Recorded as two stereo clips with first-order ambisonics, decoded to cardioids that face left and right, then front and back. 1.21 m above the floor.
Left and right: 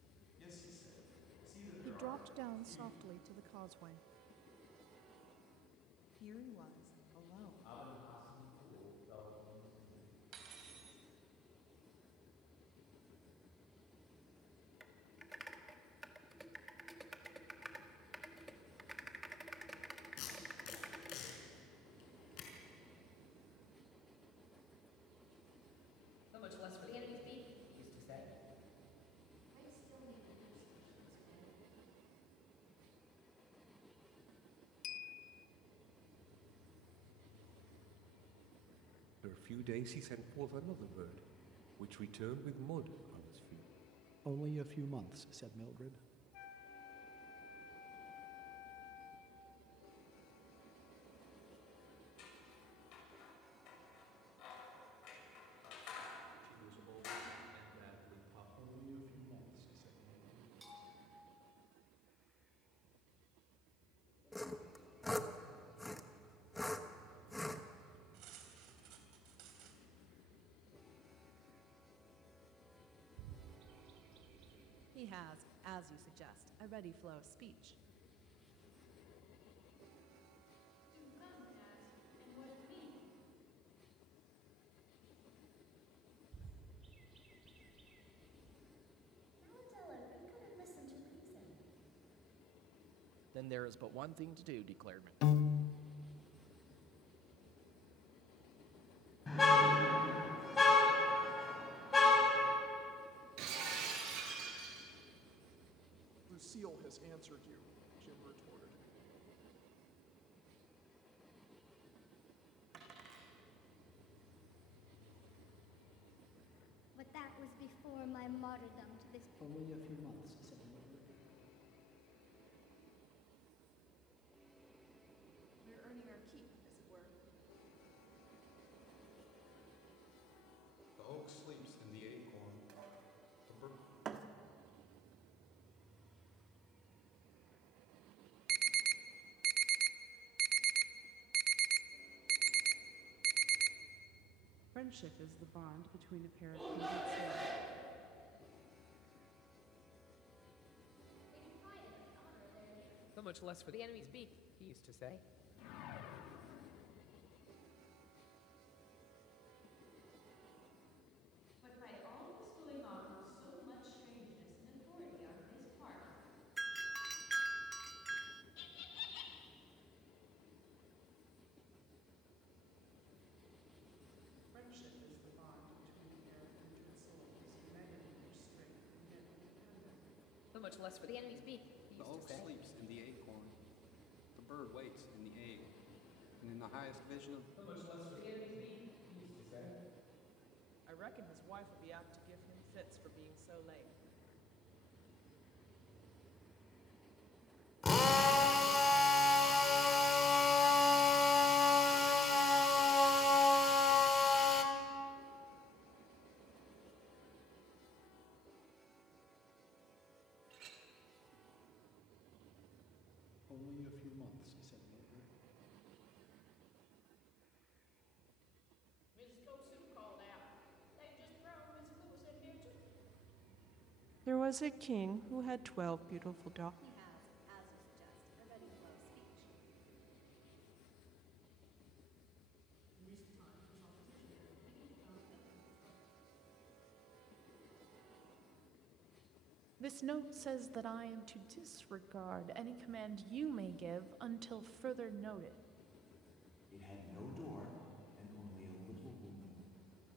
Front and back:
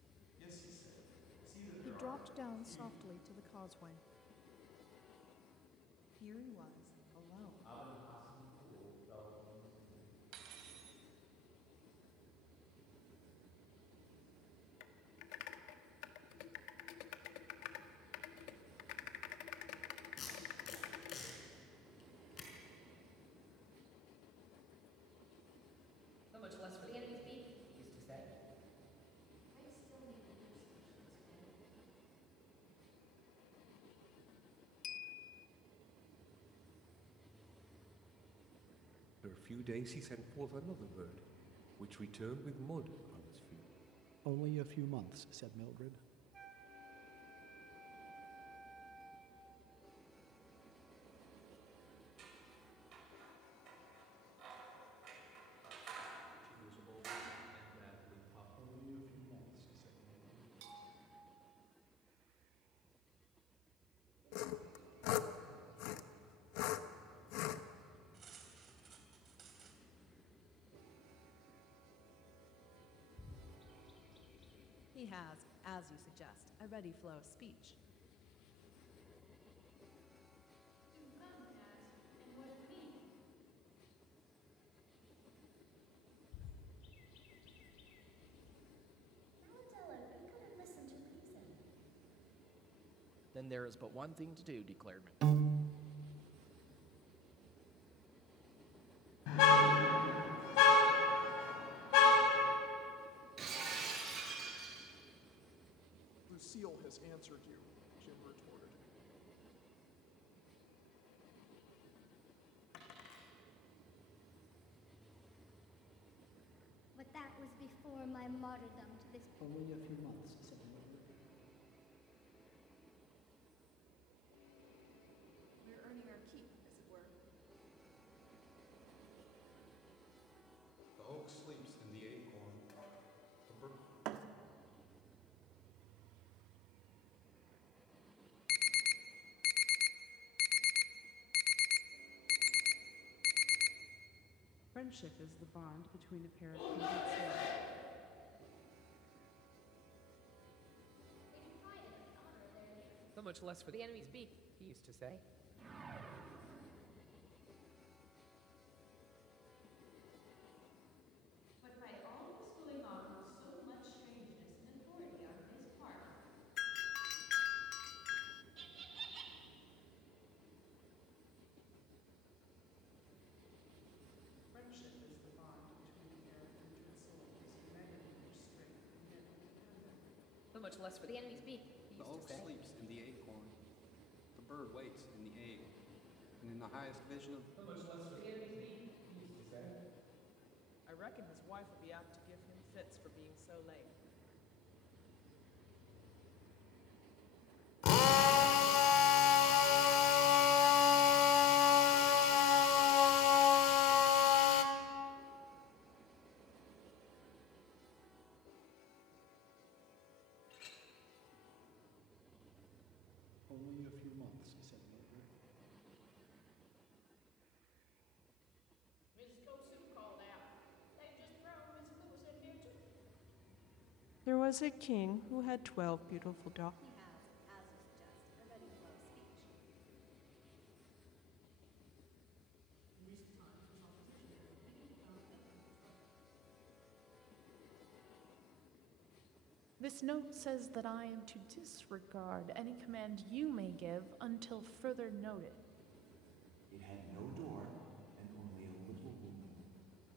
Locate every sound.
0.4 s a man speaking: 25° left, 9.5 m; by 2.9 s 35° left, 10.5 m
1.9 s a woman speaking: 70° right, 0.6 m
6.2 s a woman speaking: 50° left, 2 m
7.6 s a man speaking: 65° left, 5.5 m
10.3 s cutlery clinking: 140° right, 4 m
14.8 s typing on a keyboard: 5° right, 1.5 m
20.2 s tape being pulled: 60° left, 5.5 m
26.3 s a woman speaking: 90° left, 7.5 m
29.5 s a woman speaking: 100° right, 9 m
34.8 s a clink: 50° left, 0.6 m
39.2 s a man speaking: 105° right, 1.3 m
44.2 s a man speaking: 170° right, 0.6 m
46.3 s a flute: 110° left, 2 m
52.2 s scissors: 125° left, 7 m
56.4 s a man speaking: 95° right, 4.5 m
58.6 s a man speaking: 115° right, 5.5 m
60.6 s a bell: 175° right, 5.5 m
64.3 s sawing: 5° left, 1.1 m
68.1 s cutlery clinking: 120° right, 3.5 m
73.2 s a bird: 85° right, 2.5 m
75.0 s a woman speaking: 55° right, 0.9 m
80.9 s a woman speaking: 60° left, 6.5 m
86.3 s a bird: 20° right, 3 m
89.4 s a woman speaking: 165° right, 6 m
93.3 s a man speaking: 100° right, 0.5 m
95.2 s a piano: 125° left, 0.8 m
99.3 s a car horn: 15° left, 5 m
103.4 s breaking glass: 115° right, 8.5 m
106.3 s a woman speaking: 25° right, 1.4 m
112.7 s a dropped coin: 35° right, 5.5 m
117.0 s a woman speaking: 70° left, 2 m
119.4 s a man speaking: 20° left, 2.5 m
125.6 s a woman speaking: 170° right, 3 m
131.0 s a man speaking: 70° left, 4.5 m
132.7 s dishes clattering: 70° right, 4.5 m
134.1 s a thud: 150° right, 1.2 m
138.5 s an alarm: 40° right, 0.7 m
144.8 s a woman speaking: 65° right, 0.9 m
146.5 s a shout: 10° right, 4 m
151.3 s a woman speaking: straight ahead, 6 m
153.2 s a woman speaking: 120° left, 1.0 m
155.6 s a whoosh: 110° left, 1.3 m
161.6 s a woman speaking: 25° left, 9.5 m
166.6 s a doorbell: 10° right, 0.5 m
168.6 s laughter: 115° left, 3.5 m
174.5 s a woman speaking: 50° right, 7 m
180.5 s a woman speaking: 70° left, 2 m
182.0 s a man speaking: 70° left, 2 m
187.6 s a woman speaking: 135° left, 5.5 m
190.9 s a woman speaking: 50° right, 1.6 m
197.8 s a drill: 20° left, 2.5 m
210.5 s a clink: 40° right, 3 m
213.5 s a man speaking: 155° left, 3 m
219.1 s a woman speaking: 30° left, 5.5 m
224.3 s a woman speaking: 20° right, 0.5 m
226.8 s a woman speaking: 100° right, 3.5 m
233.0 s a man speaking: 160° right, 9 m
239.8 s a woman speaking: 145° right, 0.9 m
246.7 s a man speaking: 165° left, 3 m